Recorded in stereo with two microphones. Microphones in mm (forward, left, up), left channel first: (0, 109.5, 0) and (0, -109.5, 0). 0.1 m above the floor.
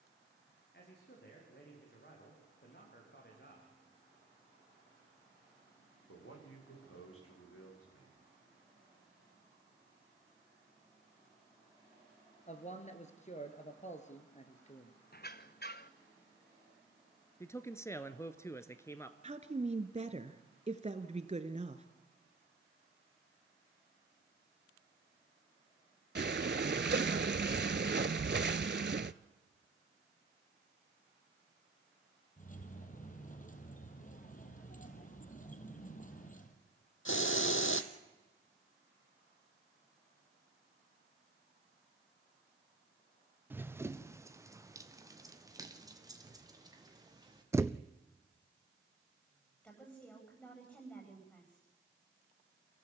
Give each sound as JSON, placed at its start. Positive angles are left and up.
{"t": 0.7, "sound": "a man speaking", "side_deg": 50, "distance_m": 6.0}
{"t": 6.1, "sound": "a man speaking", "side_deg": 80, "distance_m": 7.5}
{"t": 12.5, "sound": "a man speaking", "side_deg": 35, "distance_m": 2.5}
{"t": 15.1, "sound": "a squeak", "side_deg": 45, "distance_m": 0.9}
{"t": 17.4, "sound": "a man speaking", "side_deg": 15, "distance_m": 1.3}
{"t": 19.2, "sound": "a woman speaking", "side_deg": -30, "distance_m": 1.4}
{"t": 26.1, "sound": "breathing", "side_deg": -50, "distance_m": 0.6}
{"t": 32.4, "sound": "keys jangling", "side_deg": 40, "distance_m": 2.5}
{"t": 37.0, "sound": "a hiss", "side_deg": 70, "distance_m": 1.2}
{"t": 43.5, "sound": "running footsteps", "side_deg": -10, "distance_m": 1.4}
{"t": 47.5, "sound": "a thud", "side_deg": -10, "distance_m": 0.7}
{"t": 49.6, "sound": "a woman speaking", "side_deg": 10, "distance_m": 10.0}